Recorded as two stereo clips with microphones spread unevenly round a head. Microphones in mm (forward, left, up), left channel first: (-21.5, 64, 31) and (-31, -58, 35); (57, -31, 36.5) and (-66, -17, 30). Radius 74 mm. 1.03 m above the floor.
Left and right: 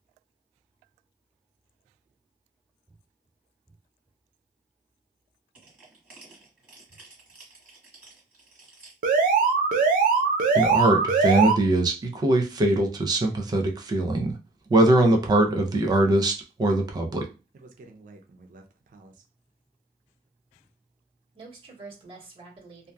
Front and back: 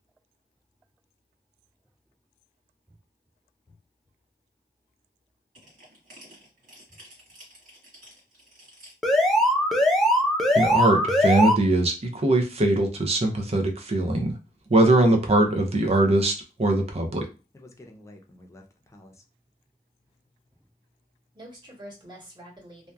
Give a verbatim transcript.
In art, vanity is equally fatal to sympathetic feeling, whether on the part of the artist or the public. It was getting late when we left the palace. Noakes traversed less rapidly the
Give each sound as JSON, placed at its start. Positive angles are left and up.
{"t": 5.5, "sound": "crushing", "azimuth_deg": -175, "distance_m": 1.8}
{"t": 9.0, "sound": "an alarm", "azimuth_deg": -95, "distance_m": 0.5}
{"t": 10.6, "sound": "a man speaking", "azimuth_deg": -150, "distance_m": 0.6}
{"t": 17.5, "sound": "a man speaking", "azimuth_deg": -75, "distance_m": 0.6}
{"t": 21.4, "sound": "a woman speaking", "azimuth_deg": -135, "distance_m": 1.4}